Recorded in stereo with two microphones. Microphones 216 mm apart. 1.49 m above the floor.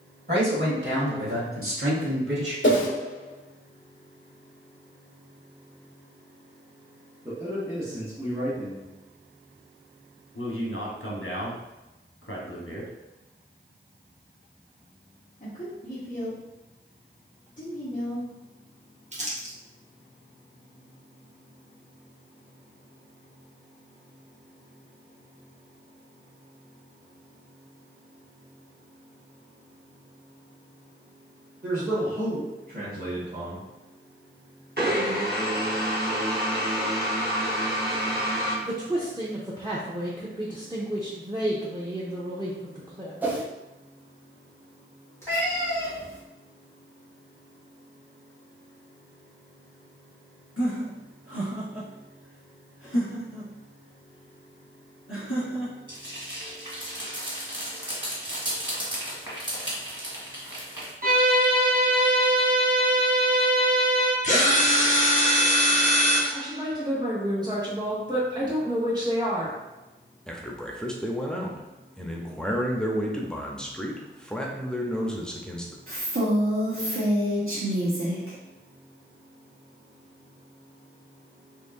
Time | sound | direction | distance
0.3 | a man speaking | 50° right (ahead or behind) | 2.0 m
2.6 | a whoosh | 60° left (ahead or behind) | 0.8 m
7.2 | a man speaking | 15° right (ahead or behind) | 0.9 m
10.3 | a man speaking | 75° left (ahead or behind) | 1.0 m
15.4 | a woman speaking | 40° left (ahead or behind) | 1.2 m
19.1 | crumpling | 35° right (ahead or behind) | 1.2 m
31.6 | a man speaking | 40° right (ahead or behind) | 1.1 m
34.8 | a blender | 50° right (ahead or behind) | 1.0 m
38.6 | a man speaking | 15° right (ahead or behind) | 0.6 m
43.2 | a whoosh | 10° right (ahead or behind) | 0.6 m
45.2 | a cat meowing | 15° left (ahead or behind) | 1.8 m
50.6 | laughter | 65° left (ahead or behind) | 1.8 m
55.9 | frying | 20° right (ahead or behind) | 1.8 m
61.0 | a violin | 40° right (ahead or behind) | 0.9 m
64.2 | a drill | 35° left (ahead or behind) | 0.9 m
66.3 | a woman speaking | 20° right (ahead or behind) | 1.5 m
70.3 | a man speaking | 5° left (ahead or behind) | 0.5 m
75.9 | a woman speaking | 75° right (ahead or behind) | 1.4 m